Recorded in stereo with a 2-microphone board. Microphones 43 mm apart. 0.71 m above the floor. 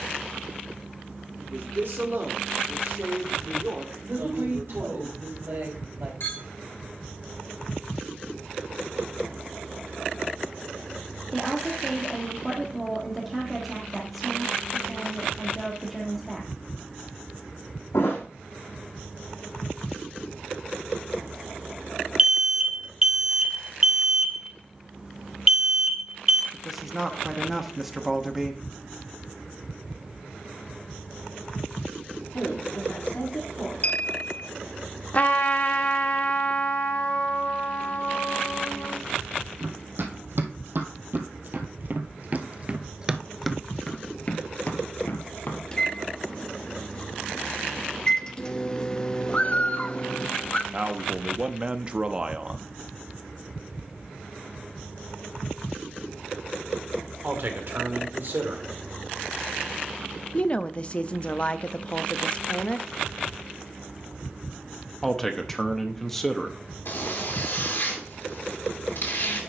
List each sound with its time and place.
1.4 s a man speaking: 65° right (ahead or behind), 1.9 m
4.0 s a woman speaking: 65° right (ahead or behind), 4.5 m
6.2 s a clink: 60° left (ahead or behind), 5 m
11.3 s a woman speaking: centre (ahead or behind), 1.6 m
17.9 s a thud: 80° left, 3 m
22.2 s an alarm: 15° right (ahead or behind), 0.6 m
26.5 s a woman speaking: 5° right (ahead or behind), 1.0 m
32.3 s a woman speaking: 50° left (ahead or behind), 5 m
33.8 s a clink: 40° left (ahead or behind), 0.8 m
35.1 s a trumpet: 45° left (ahead or behind), 1.2 m
39.6 s running footsteps: 70° right (ahead or behind), 2 m; by 45.6 s 60° left (ahead or behind), 1.2 m
45.7 s a microwave: 20° left (ahead or behind), 0.6 m
49.3 s a bird: 35° left (ahead or behind), 0.5 m
50.7 s a man speaking: 25° right (ahead or behind), 0.6 m
57.2 s a man speaking: 60° right (ahead or behind), 1.7 m
60.3 s a woman speaking: 30° left (ahead or behind), 0.5 m
65.0 s a man speaking: 10° left (ahead or behind), 0.8 m
66.8 s a zipper: 65° left (ahead or behind), 2.5 m